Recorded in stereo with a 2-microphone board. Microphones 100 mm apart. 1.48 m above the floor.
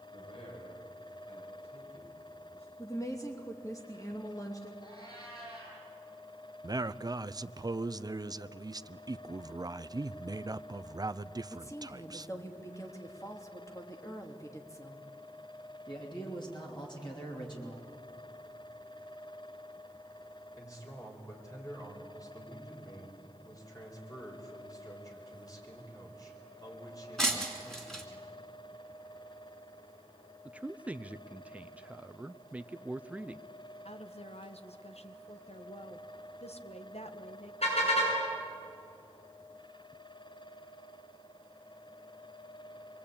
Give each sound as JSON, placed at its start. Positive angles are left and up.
{"t": 0.1, "sound": "a man speaking", "side_deg": 70, "distance_m": 7.5}
{"t": 2.8, "sound": "a woman speaking", "side_deg": 35, "distance_m": 2.5}
{"t": 4.8, "sound": "a cat meowing", "side_deg": 45, "distance_m": 8.5}
{"t": 6.6, "sound": "a man speaking", "side_deg": -40, "distance_m": 0.6}
{"t": 11.5, "sound": "a woman speaking", "side_deg": 30, "distance_m": 2.5}
{"t": 15.9, "sound": "a man speaking", "side_deg": 45, "distance_m": 3.0}
{"t": 20.5, "sound": "a man speaking", "side_deg": 35, "distance_m": 5.0}
{"t": 27.2, "sound": "breaking glass", "side_deg": 5, "distance_m": 3.0}
{"t": 30.4, "sound": "a man speaking", "side_deg": -15, "distance_m": 0.7}
{"t": 33.9, "sound": "a woman speaking", "side_deg": 85, "distance_m": 1.2}
{"t": 37.6, "sound": "a car horn", "side_deg": 85, "distance_m": 8.5}